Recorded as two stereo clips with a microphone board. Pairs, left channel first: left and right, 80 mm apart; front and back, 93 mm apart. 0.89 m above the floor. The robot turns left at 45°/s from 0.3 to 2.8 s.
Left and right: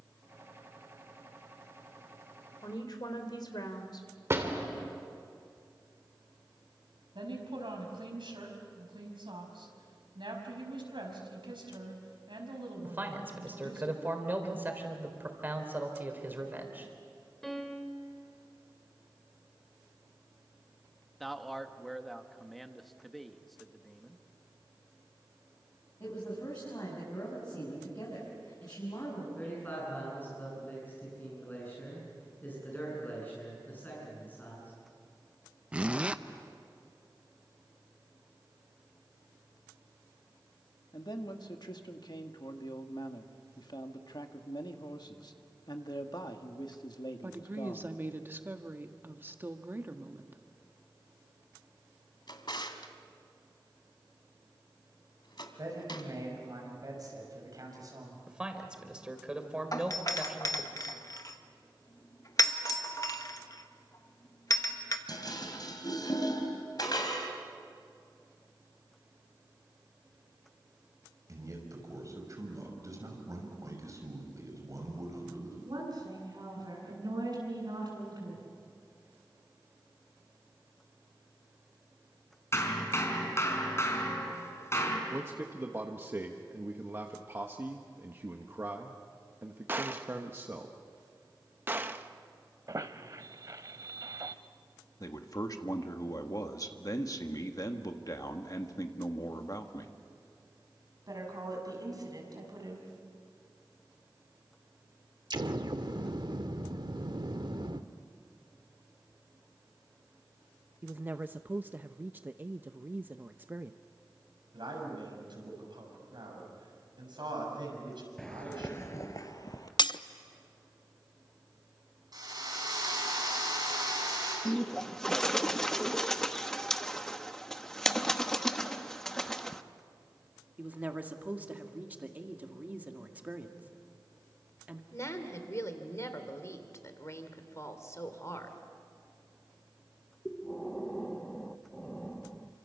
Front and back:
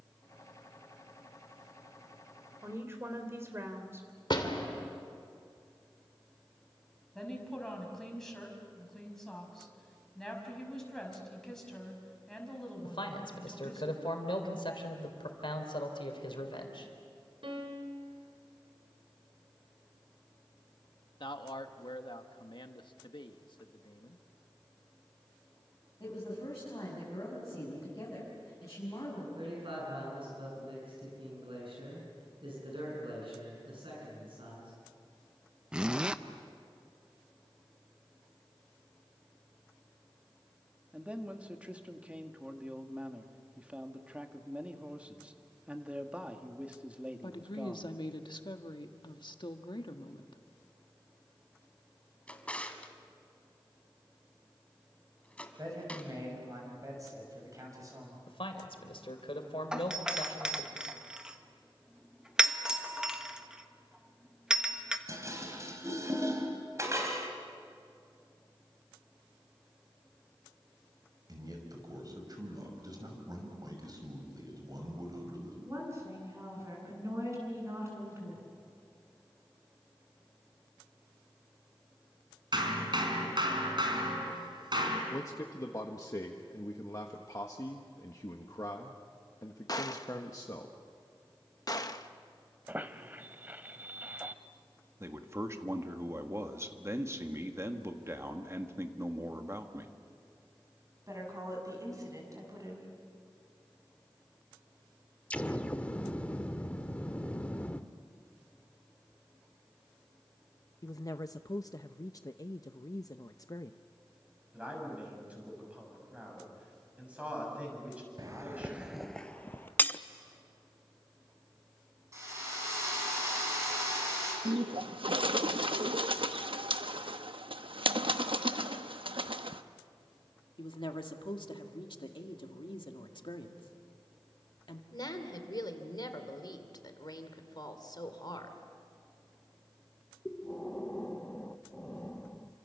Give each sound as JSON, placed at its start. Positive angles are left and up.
{"t": 2.6, "sound": "a woman speaking", "azimuth_deg": 125, "distance_m": 3.0}
{"t": 4.3, "sound": "a door slam", "azimuth_deg": -35, "distance_m": 2.5}
{"t": 7.2, "sound": "a woman speaking", "azimuth_deg": -85, "distance_m": 5.5}
{"t": 12.8, "sound": "a man speaking", "azimuth_deg": -25, "distance_m": 4.0}
{"t": 17.4, "sound": "a piano", "azimuth_deg": 175, "distance_m": 3.0}
{"t": 21.2, "sound": "a man speaking", "azimuth_deg": 0, "distance_m": 1.4}
{"t": 26.0, "sound": "a woman speaking", "azimuth_deg": 55, "distance_m": 6.0}
{"t": 29.4, "sound": "a man speaking", "azimuth_deg": 155, "distance_m": 8.0}
{"t": 35.7, "sound": "a zipper", "azimuth_deg": -125, "distance_m": 0.6}
{"t": 40.9, "sound": "a man speaking", "azimuth_deg": 105, "distance_m": 1.8}
{"t": 47.2, "sound": "a woman speaking", "azimuth_deg": -30, "distance_m": 1.5}
{"t": 52.3, "sound": "a drawer", "azimuth_deg": 75, "distance_m": 1.9}
{"t": 55.6, "sound": "a man speaking", "azimuth_deg": -130, "distance_m": 6.5}
{"t": 58.3, "sound": "a man speaking", "azimuth_deg": -10, "distance_m": 3.0}
{"t": 59.7, "sound": "a doorbell", "azimuth_deg": 100, "distance_m": 1.4}
{"t": 65.1, "sound": "dishes clattering", "azimuth_deg": 125, "distance_m": 3.5}
{"t": 71.3, "sound": "a man speaking", "azimuth_deg": -135, "distance_m": 6.0}
{"t": 75.7, "sound": "a woman speaking", "azimuth_deg": -120, "distance_m": 8.5}
{"t": 82.5, "sound": "hammering", "azimuth_deg": 145, "distance_m": 3.5}
{"t": 85.1, "sound": "a man speaking", "azimuth_deg": -40, "distance_m": 1.3}
{"t": 89.7, "sound": "a gunshot", "azimuth_deg": -30, "distance_m": 1.0}
{"t": 92.7, "sound": "a squeak", "azimuth_deg": -115, "distance_m": 1.0}
{"t": 95.0, "sound": "a man speaking", "azimuth_deg": 125, "distance_m": 1.6}
{"t": 101.1, "sound": "a woman speaking", "azimuth_deg": -130, "distance_m": 6.0}
{"t": 105.3, "sound": "an explosion", "azimuth_deg": -75, "distance_m": 0.9}
{"t": 110.8, "sound": "a woman speaking", "azimuth_deg": -30, "distance_m": 0.5}
{"t": 114.5, "sound": "a man speaking", "azimuth_deg": -105, "distance_m": 7.0}
{"t": 118.2, "sound": "footsteps", "azimuth_deg": 175, "distance_m": 1.1}
{"t": 119.8, "sound": "breaking glass", "azimuth_deg": 70, "distance_m": 0.5}
{"t": 122.1, "sound": "a drill", "azimuth_deg": -125, "distance_m": 9.5}
{"t": 124.5, "sound": "a bird", "azimuth_deg": 175, "distance_m": 0.9}
{"t": 130.6, "sound": "a woman speaking", "azimuth_deg": -20, "distance_m": 1.9}
{"t": 134.9, "sound": "a woman speaking", "azimuth_deg": 40, "distance_m": 2.5}
{"t": 140.2, "sound": "breathing", "azimuth_deg": 35, "distance_m": 0.8}